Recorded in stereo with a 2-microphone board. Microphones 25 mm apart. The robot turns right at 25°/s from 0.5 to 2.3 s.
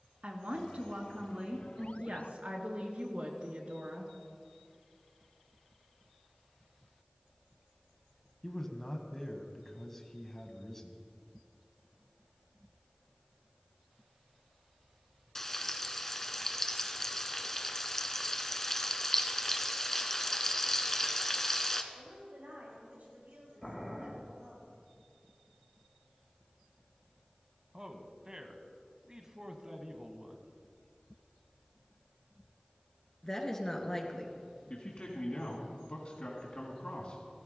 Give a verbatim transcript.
I want to walk humbly. Mm, Yes, I believe you would, Theodora. He was not there because he had risen. It was the night on which the builders were left alone. Ho, there! Lead forth that evil one. That is not likely. If you take me now, Buck's got to come across.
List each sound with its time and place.
0.2 s a woman speaking: 90° right, 2.5 m; by 1.9 s 55° right, 2.5 m
2.0 s a woman speaking: 55° right (ahead or behind), 2.5 m; by 4.1 s 60° right (ahead or behind), 2.5 m
8.4 s a man speaking: 15° left (ahead or behind), 1.3 m
15.3 s frying: 20° left (ahead or behind), 1.0 m
21.9 s a woman speaking: 70° right (ahead or behind), 7 m
23.6 s boiling: centre (ahead or behind), 3.5 m
27.7 s a man speaking: 25° right (ahead or behind), 1.4 m
33.2 s a woman speaking: 20° left (ahead or behind), 2.5 m
34.7 s a man speaking: 50° left (ahead or behind), 2 m